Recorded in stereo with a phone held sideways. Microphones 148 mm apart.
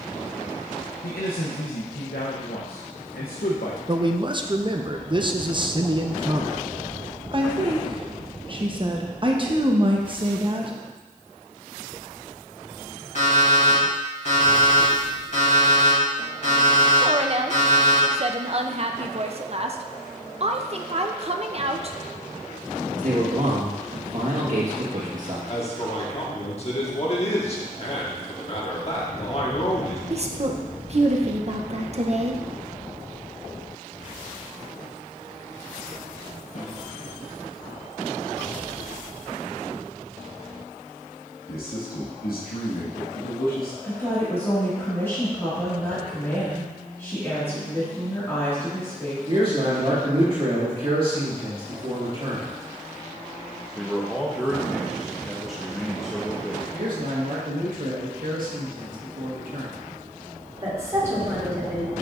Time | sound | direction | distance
1.0 | a man speaking | 85° left | 0.9 m
3.9 | a man speaking | 35° right (ahead or behind) | 0.5 m
7.3 | a woman speaking | 35° right (ahead or behind) | 1.0 m
13.2 | an alarm clock | 55° left (ahead or behind) | 3 m
17.0 | a woman speaking | 45° right (ahead or behind) | 0.6 m
22.9 | a man speaking | 55° right (ahead or behind) | 1.6 m
25.5 | a man speaking | 45° left (ahead or behind) | 1.5 m
30.1 | a woman speaking | 45° right (ahead or behind) | 0.8 m
36.5 | a snare drum | 60° left (ahead or behind) | 2.0 m
41.5 | a man speaking | 80° left | 1.7 m
43.8 | a woman speaking | 15° left (ahead or behind) | 2 m
49.3 | a man speaking | 40° right (ahead or behind) | 2.5 m
53.8 | a man speaking | 5° right (ahead or behind) | 0.8 m
56.7 | a man speaking | 70° right (ahead or behind) | 1.6 m
60.6 | a woman speaking | 20° right (ahead or behind) | 2.5 m